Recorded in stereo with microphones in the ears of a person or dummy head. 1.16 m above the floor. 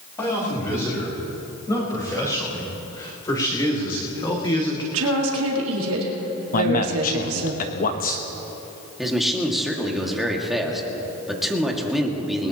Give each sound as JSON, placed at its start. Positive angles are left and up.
{"t": 0.2, "sound": "a man speaking", "side_deg": 20, "distance_m": 6.0}
{"t": 4.9, "sound": "a woman speaking", "side_deg": -90, "distance_m": 2.0}
{"t": 6.5, "sound": "a man speaking", "side_deg": 50, "distance_m": 1.1}
{"t": 9.0, "sound": "a man speaking", "side_deg": -5, "distance_m": 2.0}